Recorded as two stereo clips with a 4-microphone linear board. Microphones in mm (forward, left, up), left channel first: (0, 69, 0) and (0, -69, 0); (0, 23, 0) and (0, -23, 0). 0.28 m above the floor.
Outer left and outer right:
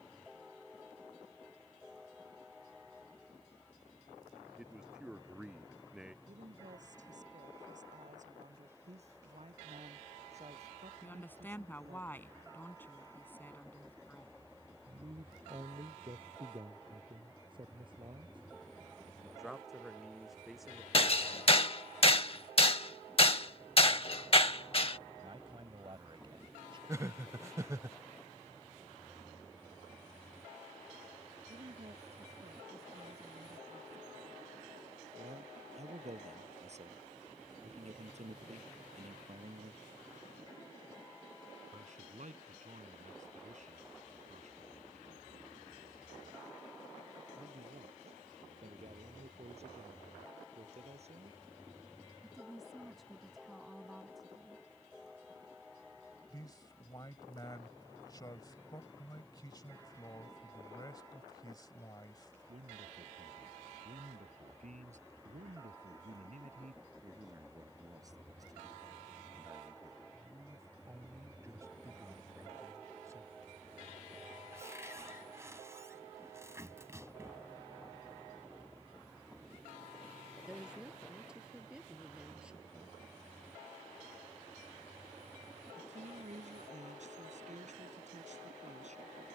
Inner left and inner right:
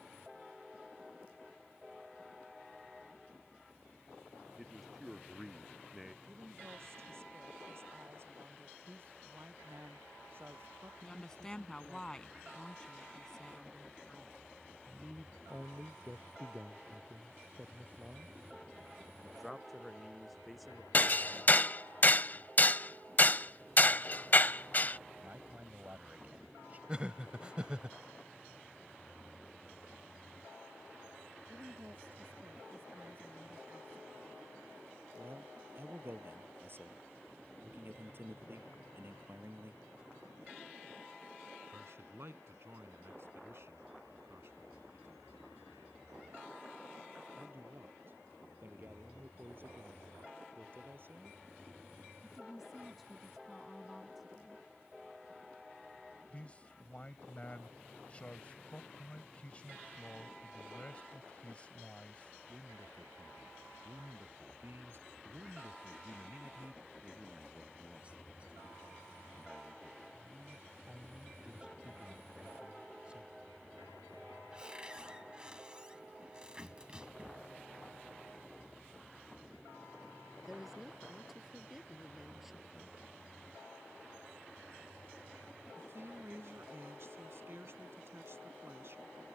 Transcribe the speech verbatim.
It was pure greed, nay. Giving voice to the spirit, his eyes wandered. This white man tried to... You understand now why, don't you? He said under his breath. We've only just begun, Captain, said Miss Long. She dropped to her knees, facing the floor. I climbed the ladder again. Well, I will go then, I said, looking at him timidly and inquiringly. I should like to join an expedition. I do not. Can we gather any reports of that? What did I say? It didn't say much for detail all about it today. This white man shall scrub my kitchen floor for the rest of his life. Wonderful people, wonderful beings, wonderful humanity, everyone was blessed. Only just keeping it There is nothing to forgive you, then, Shepard. The clean leaves your age so strangely to touch the flesh,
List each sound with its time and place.
4.6 s a man speaking: 5° right (ahead or behind)
6.2 s a woman speaking: 60° right (ahead or behind)
8.8 s a man speaking: 50° right (ahead or behind)
11.0 s a woman speaking: 15° left (ahead or behind)
14.9 s a man speaking: 35° right (ahead or behind)
19.2 s a man speaking: centre (ahead or behind)
20.9 s hammering: 45° left (ahead or behind)
25.2 s a man speaking: 40° right (ahead or behind)
26.9 s laughter: 25° right (ahead or behind)
31.5 s a woman speaking: 50° right (ahead or behind)
35.1 s a man speaking: 55° right (ahead or behind)
41.7 s a man speaking: 65° right (ahead or behind)
47.4 s a man speaking: 50° right (ahead or behind)
52.2 s a woman speaking: centre (ahead or behind)
56.3 s a man speaking: 30° left (ahead or behind)
62.5 s a man speaking: 60° right (ahead or behind)
67.0 s a man speaking: 25° right (ahead or behind)
70.2 s a man speaking: 25° right (ahead or behind)
74.5 s a cupboard door: 20° right (ahead or behind)
80.5 s a woman speaking: 5° right (ahead or behind)
85.8 s a woman speaking: 60° right (ahead or behind)